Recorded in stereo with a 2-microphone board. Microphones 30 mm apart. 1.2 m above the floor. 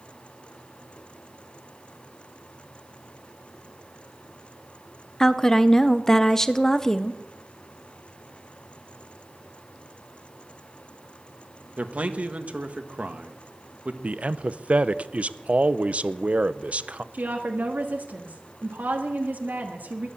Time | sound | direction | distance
5.2 | a woman speaking | 15° left (ahead or behind) | 0.8 m
11.8 | a man speaking | 50° right (ahead or behind) | 1.4 m
14.0 | a man speaking | 50° right (ahead or behind) | 0.6 m
17.1 | a woman speaking | 85° right | 1.6 m